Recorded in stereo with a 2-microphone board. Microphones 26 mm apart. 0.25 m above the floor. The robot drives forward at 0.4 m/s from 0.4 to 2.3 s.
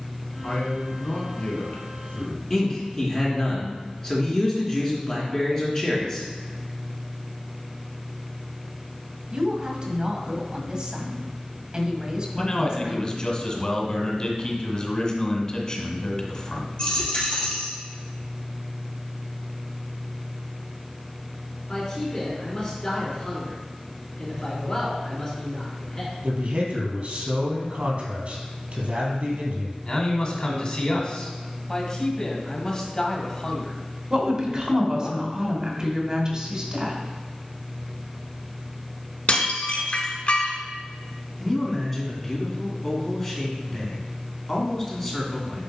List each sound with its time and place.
0.4 s a man speaking: 60° left (ahead or behind), 3 m; by 2.4 s 65° left (ahead or behind), 3 m
2.5 s a man speaking: 25° left (ahead or behind), 3 m
9.3 s a woman speaking: 30° right (ahead or behind), 1.8 m
12.4 s a man speaking: 35° left (ahead or behind), 1.6 m
16.8 s a dropped coin: 40° left (ahead or behind), 2.5 m
21.7 s a man speaking: 30° left (ahead or behind), 3.5 m
26.2 s a man speaking: 50° right (ahead or behind), 2.5 m
29.9 s a man speaking: 45° left (ahead or behind), 1.8 m
31.7 s a man speaking: 30° left (ahead or behind), 1.7 m
34.1 s a woman speaking: 20° right (ahead or behind), 1.8 m
39.3 s dishes clattering: 65° left (ahead or behind), 1.4 m
41.4 s a man speaking: 20° left (ahead or behind), 2.5 m